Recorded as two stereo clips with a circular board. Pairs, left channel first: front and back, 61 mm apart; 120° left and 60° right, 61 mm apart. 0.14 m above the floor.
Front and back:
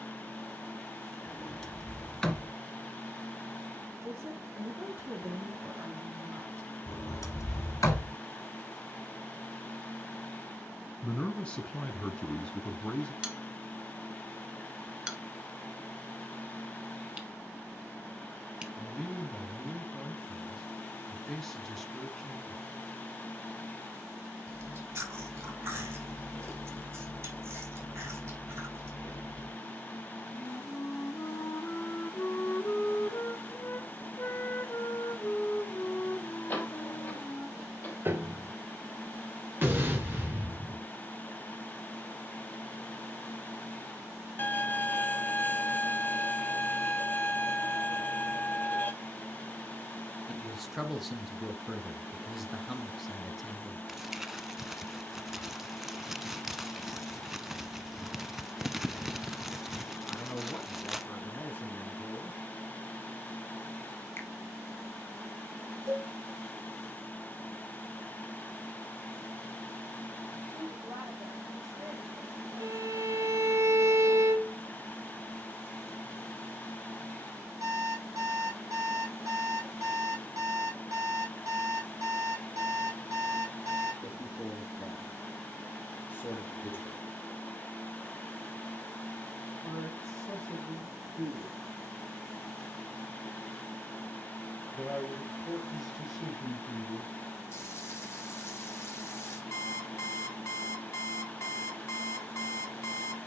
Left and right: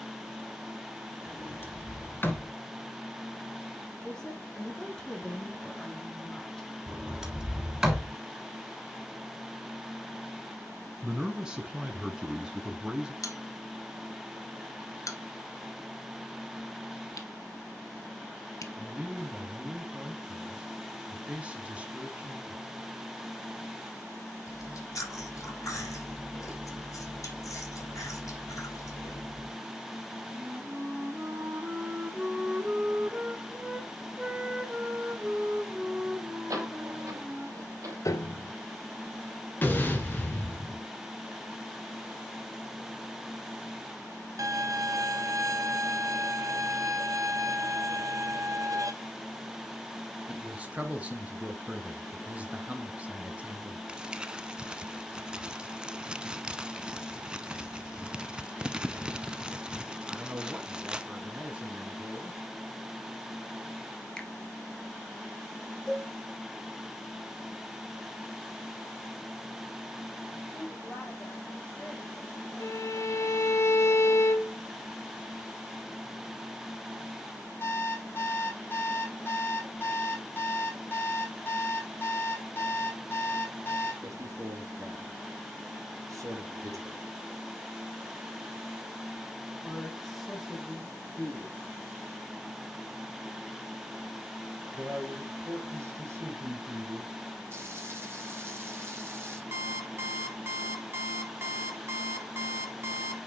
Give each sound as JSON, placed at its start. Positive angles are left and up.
{"t": 1.3, "sound": "a sliding door", "azimuth_deg": 75, "distance_m": 1.5}
{"t": 4.0, "sound": "a woman speaking", "azimuth_deg": -165, "distance_m": 2.5}
{"t": 6.9, "sound": "a sliding door", "azimuth_deg": 15, "distance_m": 3.5}
{"t": 11.0, "sound": "a man speaking", "azimuth_deg": -10, "distance_m": 1.1}
{"t": 13.2, "sound": "a bell", "azimuth_deg": 110, "distance_m": 1.4}
{"t": 18.8, "sound": "a man speaking", "azimuth_deg": -85, "distance_m": 1.6}
{"t": 24.5, "sound": "chewing", "azimuth_deg": 145, "distance_m": 5.5}
{"t": 30.3, "sound": "a flute", "azimuth_deg": -5, "distance_m": 1.1}
{"t": 36.5, "sound": "a door slam", "azimuth_deg": -50, "distance_m": 3.5}
{"t": 38.0, "sound": "a piano", "azimuth_deg": 135, "distance_m": 0.8}
{"t": 39.6, "sound": "an explosion", "azimuth_deg": 160, "distance_m": 2.0}
{"t": 44.4, "sound": "a violin", "azimuth_deg": -50, "distance_m": 0.9}
{"t": 50.3, "sound": "a man speaking", "azimuth_deg": -95, "distance_m": 1.2}
{"t": 53.9, "sound": "crumpling", "azimuth_deg": -105, "distance_m": 0.6}
{"t": 60.1, "sound": "a man speaking", "azimuth_deg": -5, "distance_m": 1.3}
{"t": 64.2, "sound": "a finger snap", "azimuth_deg": 40, "distance_m": 1.7}
{"t": 65.9, "sound": "a cowbell", "azimuth_deg": -155, "distance_m": 2.5}
{"t": 70.5, "sound": "a woman speaking", "azimuth_deg": -175, "distance_m": 6.0}
{"t": 72.6, "sound": "a violin", "azimuth_deg": 155, "distance_m": 0.8}
{"t": 77.6, "sound": "an alarm clock", "azimuth_deg": 170, "distance_m": 3.5}
{"t": 84.0, "sound": "a man speaking", "azimuth_deg": -50, "distance_m": 3.0}
{"t": 89.6, "sound": "a man speaking", "azimuth_deg": -160, "distance_m": 3.5}
{"t": 94.7, "sound": "a man speaking", "azimuth_deg": -95, "distance_m": 3.0}
{"t": 97.5, "sound": "frying", "azimuth_deg": -25, "distance_m": 2.5}
{"t": 99.5, "sound": "an alarm clock", "azimuth_deg": -20, "distance_m": 1.9}